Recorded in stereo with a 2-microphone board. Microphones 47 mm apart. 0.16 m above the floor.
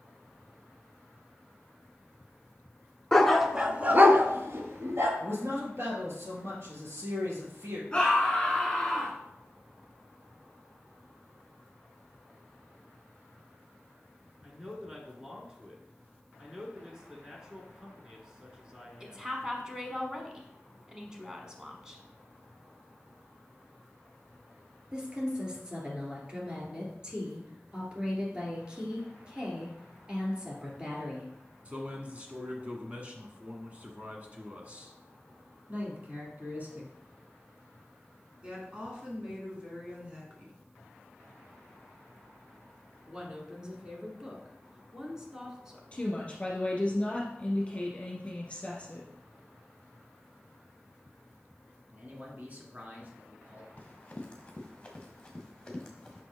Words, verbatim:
It was not a battle so much as a series of fears. know that I belong to it. I know that it's the natural company of such as I am. It's half after eight already, and he drew out his watch. This consists of an electromagnet, T, operated by a key, K, and separate battery. So ends the story of Gilgamesh in the form which survives to us. Ninth characteristic. Yet often made her very unhappy. One opens a favorite book. One's thoughts are... Too much, by the way, does not indicate anything excessive. Anyone be surprised?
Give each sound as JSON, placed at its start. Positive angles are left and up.
{"t": 3.1, "sound": "a dog barking", "side_deg": 10, "distance_m": 0.8}
{"t": 5.2, "sound": "a man speaking", "side_deg": -65, "distance_m": 3.0}
{"t": 7.9, "sound": "a scream", "side_deg": 20, "distance_m": 2.0}
{"t": 14.4, "sound": "a man speaking", "side_deg": -15, "distance_m": 1.6}
{"t": 19.0, "sound": "a woman speaking", "side_deg": -10, "distance_m": 1.2}
{"t": 24.9, "sound": "a woman speaking", "side_deg": -20, "distance_m": 2.5}
{"t": 31.6, "sound": "a man speaking", "side_deg": -30, "distance_m": 1.4}
{"t": 35.7, "sound": "a man speaking", "side_deg": -35, "distance_m": 1.7}
{"t": 38.4, "sound": "a woman speaking", "side_deg": -25, "distance_m": 1.8}
{"t": 43.1, "sound": "a woman speaking", "side_deg": -15, "distance_m": 1.6}
{"t": 45.9, "sound": "a woman speaking", "side_deg": 20, "distance_m": 2.5}
{"t": 51.9, "sound": "a man speaking", "side_deg": -35, "distance_m": 2.0}
{"t": 53.8, "sound": "running footsteps", "side_deg": 25, "distance_m": 1.3}